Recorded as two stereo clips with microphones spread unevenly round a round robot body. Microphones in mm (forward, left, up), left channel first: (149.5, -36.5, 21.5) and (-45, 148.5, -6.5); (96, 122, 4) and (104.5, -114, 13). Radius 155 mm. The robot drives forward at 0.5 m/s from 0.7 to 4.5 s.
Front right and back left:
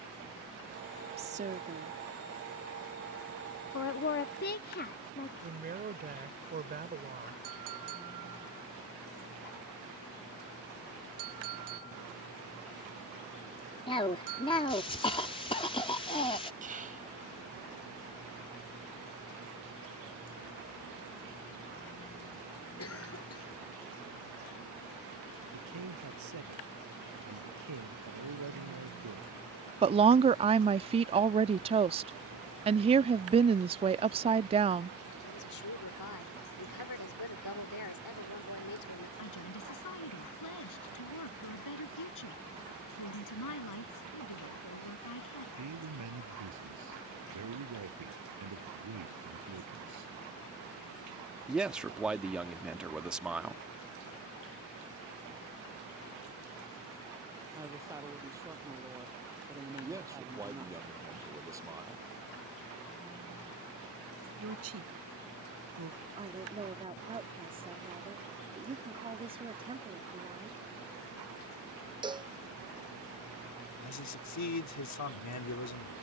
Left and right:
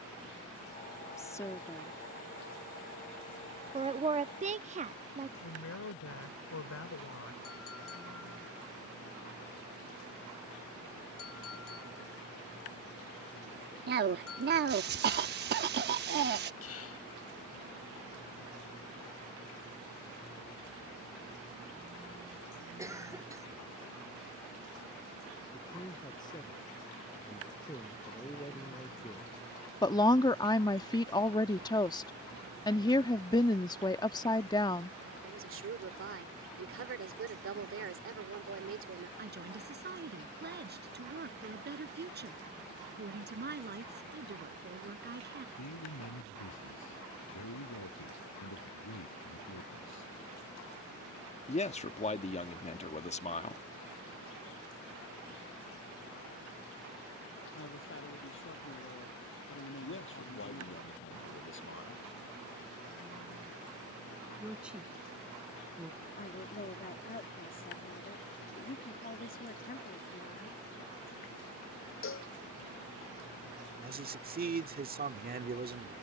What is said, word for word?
Server. Or wore a big hat like the Merodach or Babylon. No, no. But longer I my feet already toast, and here have been in this way upside down. It was a shrewd reply, and covered as good a double dare as ever one boy made to him. I joined a society, pledged to work for a better future. According to my lights, I do what poor work I can. Daily men of business, Jerry Walter, and of great importance. Yes, replied the young inventor with a smile. I decided it would be short, my lord. Yes, replied the young inventor with a smile. Your chief. Your... I don't know about outcast, said Robert, but you can call this your temple if you like. As he succeeds his son Mandy listened with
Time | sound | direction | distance
1.2 | a woman speaking | 155° left | ?
3.7 | a woman speaking | 25° right | ?
5.4 | a woman speaking | 85° left | ?
7.4 | a clink | 145° left | ?
13.9 | a cough | 115° right | ?
16.6 | whispering | 75° left | ?
22.8 | a cough | 10° right | ?
25.5 | a man speaking | 170° left | ?
29.8 | a woman speaking | 135° left | ?
35.2 | a woman speaking | 65° right | ?
39.2 | a woman speaking | 40° right | ?
45.5 | a man speaking | 120° left | ?
51.5 | a man speaking | 60° left | ?
57.5 | a woman speaking | 60° left | ?
59.8 | a man speaking | 60° left | ?
64.4 | a woman speaking | 175° right | ?
66.2 | a woman speaking | 90° left | ?
72.0 | a cowbell | 65° left | ?
73.8 | a man speaking | 40° right | ?